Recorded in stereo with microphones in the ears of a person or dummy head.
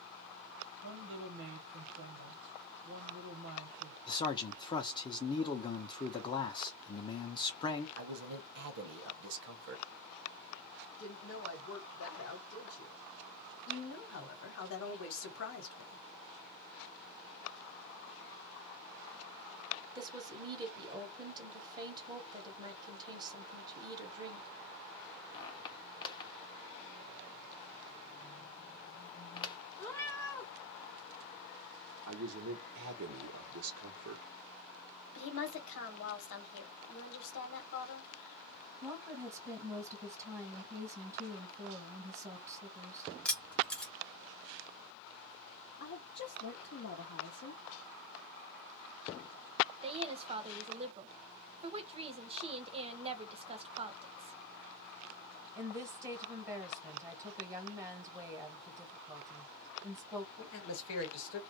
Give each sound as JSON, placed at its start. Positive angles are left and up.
{"t": 0.8, "sound": "a woman speaking", "side_deg": -75, "distance_m": 0.8}
{"t": 4.1, "sound": "a man speaking", "side_deg": 30, "distance_m": 0.5}
{"t": 8.0, "sound": "a man speaking", "side_deg": -65, "distance_m": 0.7}
{"t": 11.0, "sound": "a woman speaking", "side_deg": 85, "distance_m": 1.1}
{"t": 13.7, "sound": "a woman speaking", "side_deg": 70, "distance_m": 1.1}
{"t": 19.9, "sound": "a woman speaking", "side_deg": -25, "distance_m": 1.1}
{"t": 25.3, "sound": "a squeak", "side_deg": 25, "distance_m": 0.5}
{"t": 29.8, "sound": "a cat meowing", "side_deg": 10, "distance_m": 0.8}
{"t": 32.1, "sound": "a man speaking", "side_deg": -70, "distance_m": 0.8}
{"t": 35.1, "sound": "a woman speaking", "side_deg": 65, "distance_m": 1.1}
{"t": 38.8, "sound": "a woman speaking", "side_deg": -20, "distance_m": 1.2}
{"t": 43.2, "sound": "keys jangling", "side_deg": 10, "distance_m": 0.9}
{"t": 45.8, "sound": "a woman speaking", "side_deg": 65, "distance_m": 0.6}
{"t": 49.8, "sound": "a woman speaking", "side_deg": -25, "distance_m": 0.6}
{"t": 55.5, "sound": "a woman speaking", "side_deg": -20, "distance_m": 1.2}
{"t": 60.4, "sound": "a man speaking", "side_deg": 70, "distance_m": 1.1}